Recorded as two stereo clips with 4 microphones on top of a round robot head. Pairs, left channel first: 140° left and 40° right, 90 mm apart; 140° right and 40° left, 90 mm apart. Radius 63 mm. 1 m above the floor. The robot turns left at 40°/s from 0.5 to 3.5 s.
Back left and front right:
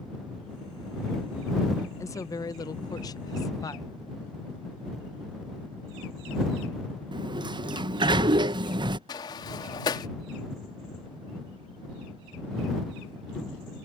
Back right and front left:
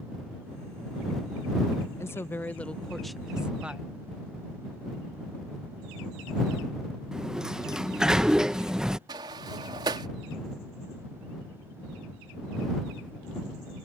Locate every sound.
2.0 s a woman speaking: 175° left; by 3.9 s 115° left
7.1 s a sliding door: 40° right
9.1 s a sliding door: 90° left